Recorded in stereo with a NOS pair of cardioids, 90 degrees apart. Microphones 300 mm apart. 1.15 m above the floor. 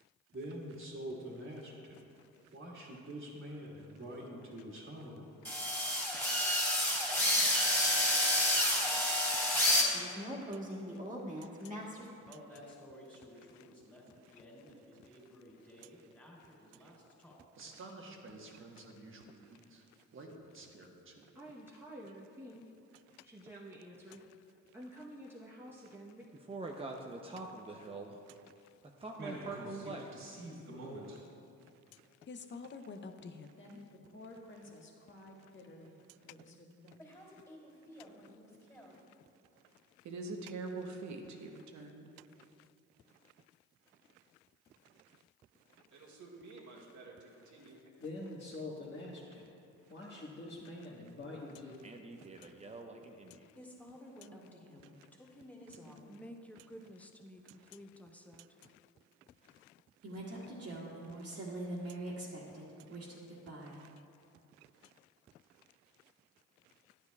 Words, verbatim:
Then the Sultan asked him, "Why should this man invite you to his home?" There's no opposing the old man's master. Well, that story Sir Richard was left at the end of his day for a day, and after his last talk, astonished by his friend's unusual needs, Lightning was scared too. I am tired of being, she gently answered. I'm coming into the house again. Before I got to the top of the hill, I thought my heart was light to seize the moment. His father went up to him. Then the poor princess cried bitterly. But how did Abel feel when he was killed? It is a terrible fate, he returned. It'll suit me much better to continue. Then the Sultan asked him, "Why should this man invite you to him?" And he gave a yell like an Indian. His father went up to him, took him in his arms. "Make your goodness to me complete," I said. He went up to Joe and more civilly than Mary expected, wished him goodbye.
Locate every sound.
0.3 s a man speaking: 40° right, 1.8 m
5.5 s a drill: 5° left, 3 m
9.9 s a woman speaking: 25° right, 1.9 m
12.2 s a man speaking: 5° left, 3 m
17.6 s a man speaking: 40° right, 1.3 m
21.4 s a woman speaking: 5° right, 0.9 m
26.3 s a man speaking: 20° right, 0.5 m
29.2 s a man speaking: 60° right, 2 m
32.3 s a woman speaking: 35° left, 0.6 m
33.6 s a woman speaking: 40° left, 1.7 m
37.0 s a woman speaking: 10° left, 3 m
40.0 s a woman speaking: 65° right, 1.0 m
45.9 s a man speaking: 70° right, 1.7 m
48.0 s a man speaking: 35° left, 1.5 m
51.8 s a man speaking: 20° right, 0.9 m
53.5 s a woman speaking: 5° left, 1.8 m
56.1 s a woman speaking: 5° left, 0.8 m
60.0 s a woman speaking: 55° right, 1.8 m